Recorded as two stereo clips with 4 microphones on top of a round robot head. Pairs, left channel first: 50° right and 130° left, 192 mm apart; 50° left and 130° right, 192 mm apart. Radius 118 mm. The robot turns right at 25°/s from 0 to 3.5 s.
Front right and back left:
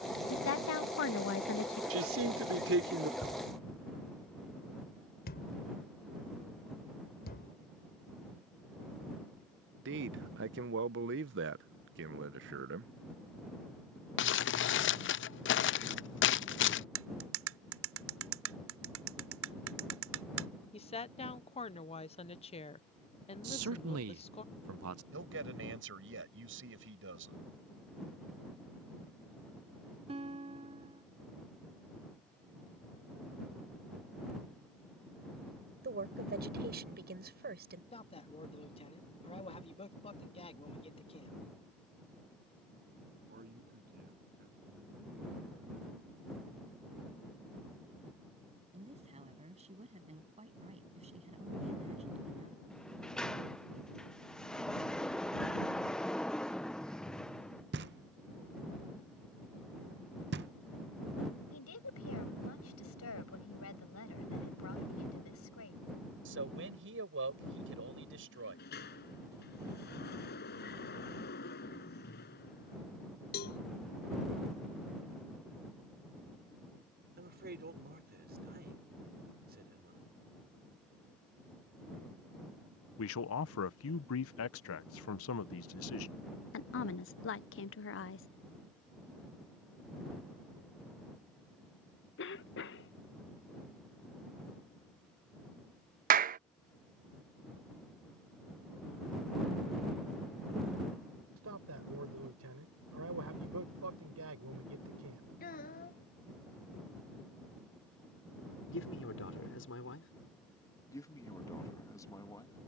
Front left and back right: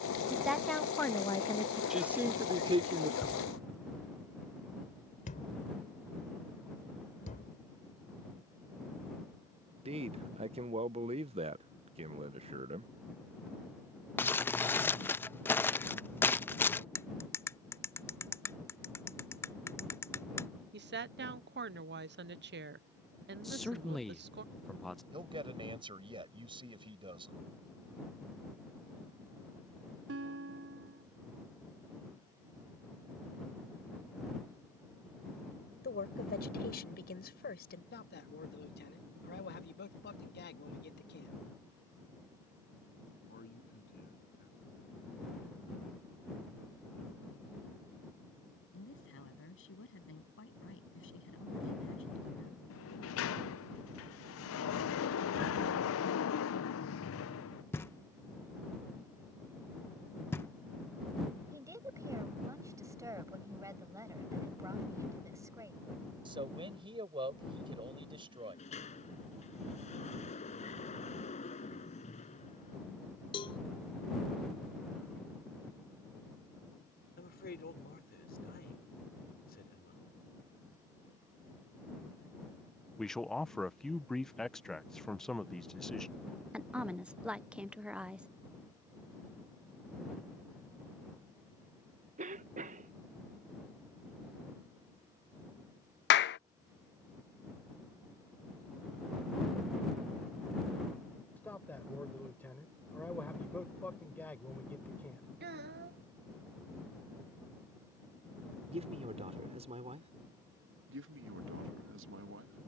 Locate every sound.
0.3 s a woman speaking: 50° right; by 1.8 s 10° right
1.9 s a man speaking: 140° left; by 3.1 s 170° left
3.2 s a thud: 10° right; by 7.6 s 5° right
9.8 s a man speaking: 165° left
14.2 s crumpling: 30° right
16.9 s cutlery clinking: 125° left
20.7 s a woman speaking: 105° right
23.4 s a man speaking: 135° left
25.1 s a man speaking: 160° left
30.1 s a guitar: 165° right
35.8 s a woman speaking: 90° left
37.9 s a man speaking: 15° left
43.3 s a man speaking: 90° left
48.7 s a woman speaking: 75° left
52.7 s a sliding door: 40° left
57.7 s knocking: 125° left
61.5 s a woman speaking: 55° right
66.2 s a man speaking: 160° left
68.3 s a sliding door: 10° right
73.3 s a cowbell: 15° right
77.2 s a man speaking: 90° left
83.0 s a man speaking: 40° right
86.5 s a woman speaking: 50° right
92.2 s a cough: 80° right
96.1 s a clap: 85° left
101.4 s a man speaking: 130° left
105.4 s a child speaking: 95° right
108.7 s a man speaking: 75° right
110.9 s a man speaking: 120° right